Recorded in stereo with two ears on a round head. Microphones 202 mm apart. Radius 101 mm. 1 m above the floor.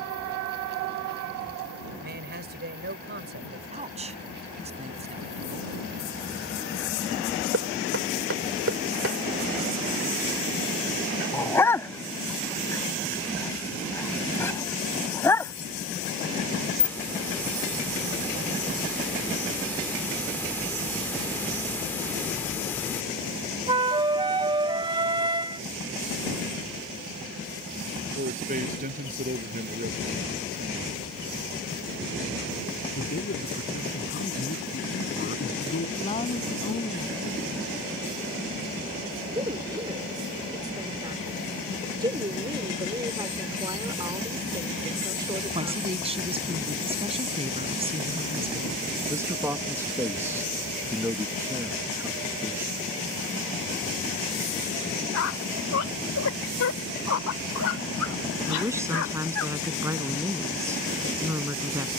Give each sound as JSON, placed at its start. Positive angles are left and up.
{"t": 2.0, "sound": "a man speaking", "side_deg": -45}
{"t": 3.7, "sound": "a man speaking", "side_deg": -30}
{"t": 7.5, "sound": "knocking", "side_deg": -60}
{"t": 11.3, "sound": "a dog barking", "side_deg": 10}
{"t": 16.8, "sound": "a hiss", "side_deg": 10}
{"t": 23.7, "sound": "a flute", "side_deg": -20}
{"t": 28.1, "sound": "a man speaking", "side_deg": -35}
{"t": 33.0, "sound": "a man speaking", "side_deg": 45}
{"t": 36.0, "sound": "a woman speaking", "side_deg": 25}
{"t": 39.4, "sound": "a woman speaking", "side_deg": -20}
{"t": 45.5, "sound": "a woman speaking", "side_deg": -25}
{"t": 49.1, "sound": "a man speaking", "side_deg": -10}
{"t": 55.1, "sound": "a squeak", "side_deg": 75}
{"t": 58.5, "sound": "a woman speaking", "side_deg": -10}